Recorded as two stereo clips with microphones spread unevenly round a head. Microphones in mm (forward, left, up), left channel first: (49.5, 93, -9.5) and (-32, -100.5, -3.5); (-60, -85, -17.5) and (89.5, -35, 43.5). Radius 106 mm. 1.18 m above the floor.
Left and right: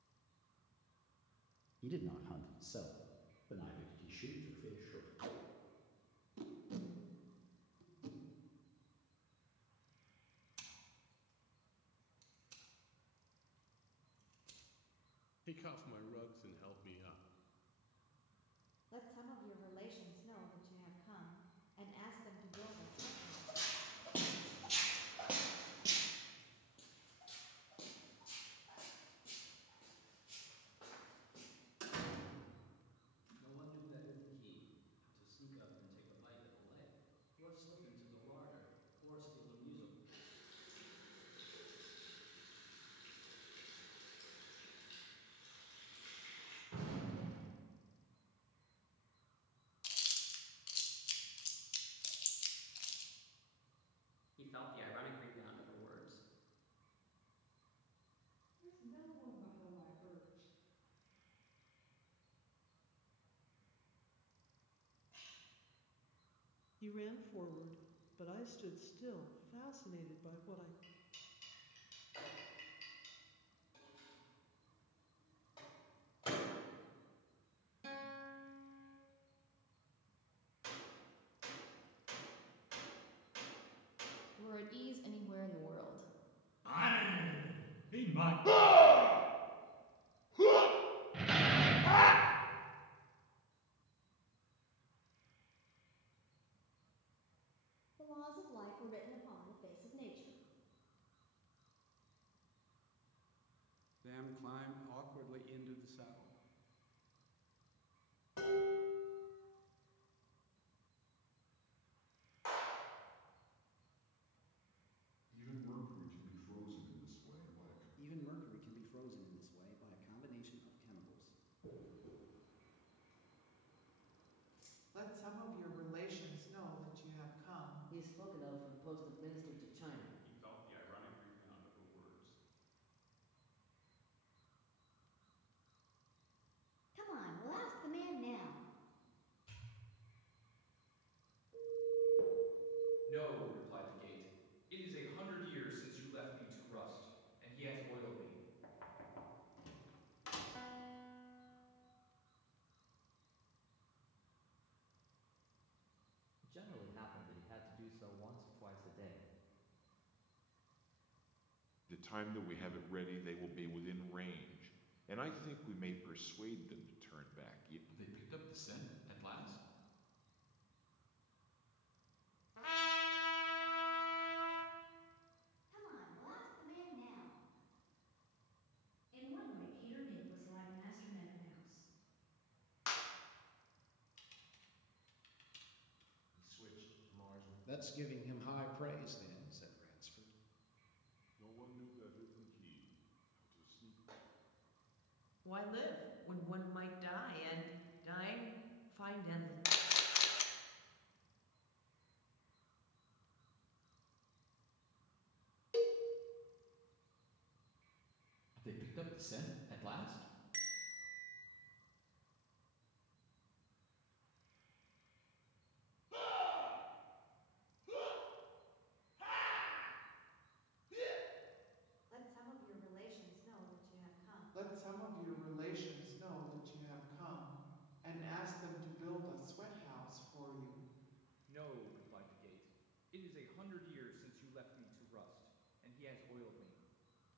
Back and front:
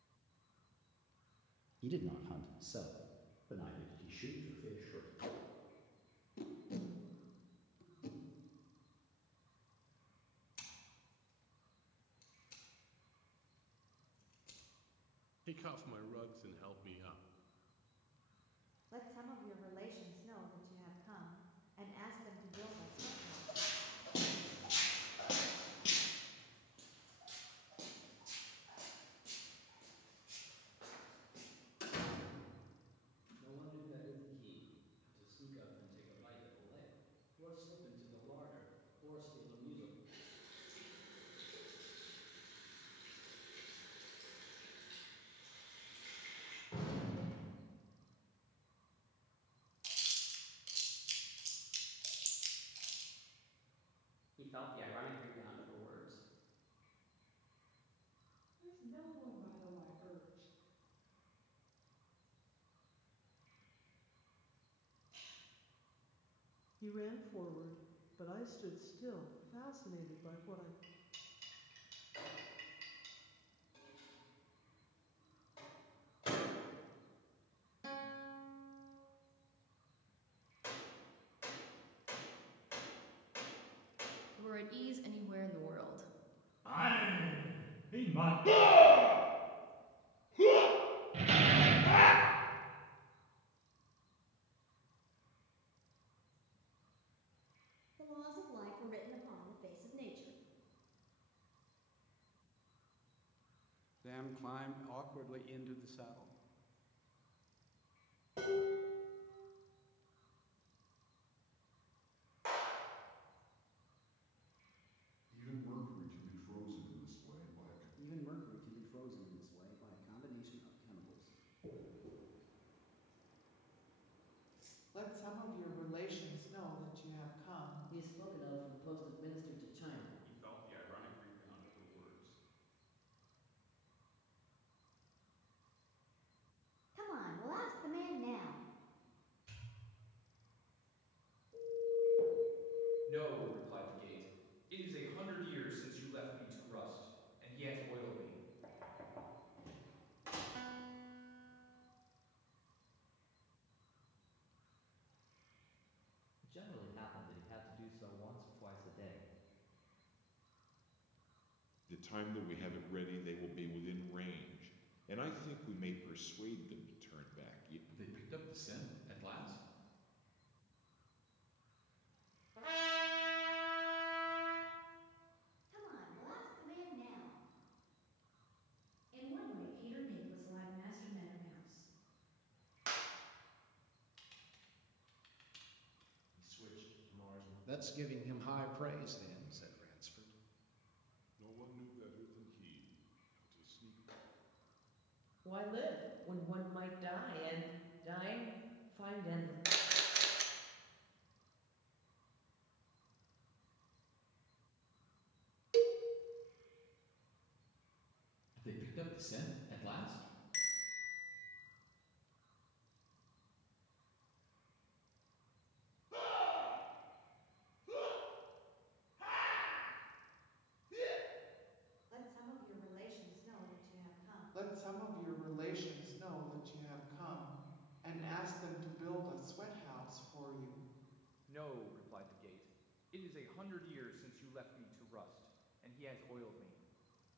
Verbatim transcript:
He did not hunt and sell, but neither did he shoot or fish or Take off my rugs and help me up. Let some of your relations know that you have come, and ask them to build us No one knew better than he to sneak up and take a bite at the leg, or slip into the larder, or steal a musical. He felt the ironic wrinkle in her words. There's no more battle I urge. He ran forward, but I stood still, fascinated by what I... We're at ease anywhere in the world. Aye! Be my... The laws of life were written upon the face of nature. Sam climbed awkwardly into the saddle. Even mercury can be frozen in this way by a... Even mercury can be frozen in this way by a combination of chemicals. Let some of your relations know that you have come. He is spoken of for the post of minister to China. He felt the ironic wrinkle under her words. Come on, we'll ask the man now. No, replied the gate. It is a hundred years since you left me to rust, and yet oil me. It generally happened that he had to do so once or twice a day. The time that we have it ready, they will be within range, and I think we may persuade them to turn back. Have they picked up the scent at last? Come on, we'll ask the man now. In one way, Peter Mink was like Master Meadowmouse. He switched to Mars. That's giving him high praise, then, said Ransford. No one knew better than he how to sneak. Why live when one might die, and dying, find endless... Have they picked up the scent at last? Let some of your relations know that you have come. Let some of your relations know that you have come, and ask them to build a sweat house for you. No, replied the gate. It is a hundred years since you left me to rust, and he has oiled me.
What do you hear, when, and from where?
1.8 s a man speaking: 40° right, 0.6 m; by 5.1 s 120° left, 1.7 m
5.2 s tape being pulled: 125° right, 0.9 m
10.6 s scissors: 140° right, 1.8 m
15.5 s a man speaking: 30° left, 0.5 m
18.9 s a woman speaking: 115° left, 0.7 m
22.5 s footsteps: 135° left, 3 m; by 26.1 s 175° right, 1.6 m
26.4 s footsteps: 15° left, 1.6 m; by 31.5 s straight ahead, 7.5 m
31.8 s a door slam: 135° right, 2.0 m
33.4 s a man speaking: 80° left, 1.5 m
40.0 s a running tap: 55° left, 3 m
46.7 s an explosion: 105° right, 2 m
49.8 s chewing: 60° left, 0.9 m
54.4 s a man speaking: 100° left, 1.4 m
58.6 s a woman speaking: 15° left, 3.5 m
65.1 s a splash: 15° right, 3.5 m
66.8 s a woman speaking: 130° left, 0.6 m
70.8 s cutlery clinking: 15° left, 2.5 m
72.2 s a microwave: 135° left, 3 m
77.8 s a guitar: 50° right, 1.7 m
80.6 s a gunshot: 90° right, 2.0 m
84.4 s a woman speaking: 5° left, 0.9 m
86.7 s singing: 110° left, 0.8 m
88.5 s a scream: 140° left, 0.7 m
91.1 s a door slam: 25° right, 0.6 m
98.0 s a woman speaking: 5° right, 0.8 m
104.0 s a man speaking: 75° right, 0.6 m
108.4 s dishes clattering: 75° left, 2 m
112.5 s a clap: 45° left, 3.5 m
115.3 s a man speaking: 30° left, 3 m
118.0 s a man speaking: 125° left, 0.7 m
121.6 s a dropped coin: 60° left, 2.5 m
124.9 s a woman speaking: 105° right, 1.9 m
127.9 s a man speaking: 160° left, 1.6 m
130.2 s a man speaking: 50° left, 2.5 m
136.9 s a woman speaking: 110° left, 0.7 m
139.5 s a pop: 5° left, 3.5 m
141.5 s an alarm: 30° right, 3.5 m
143.1 s a man speaking: 35° left, 3 m
148.6 s knocking: 90° left, 1.0 m
150.6 s a guitar: 10° right, 0.5 m
156.4 s a man speaking: 170° left, 0.8 m
161.9 s a man speaking: 150° left, 0.5 m
167.9 s a man speaking: 75° left, 1.3 m
172.6 s a trumpet: 90° left, 0.9 m
175.7 s a woman speaking: 60° left, 3 m
179.1 s a woman speaking: 35° left, 3.5 m
182.9 s a clap: 60° left, 0.7 m
184.2 s typing on a keyboard: 120° left, 1.0 m
186.3 s a man speaking: 15° right, 3 m
187.7 s a man speaking: 60° left, 0.7 m
191.4 s a man speaking: 10° right, 1.1 m
194.1 s a microwave: 170° left, 1.1 m
195.4 s a woman speaking: 85° left, 1.0 m
199.7 s a camera shutter: 60° left, 0.6 m
205.7 s a cowbell: 15° right, 0.7 m
208.6 s a man speaking: 165° left, 1.0 m
210.5 s a bell: 170° left, 0.9 m
216.1 s a scream: 130° left, 1.9 m
222.1 s a woman speaking: 15° right, 3.5 m
224.5 s a woman speaking: 45° right, 2 m
231.5 s a man speaking: 65° right, 0.6 m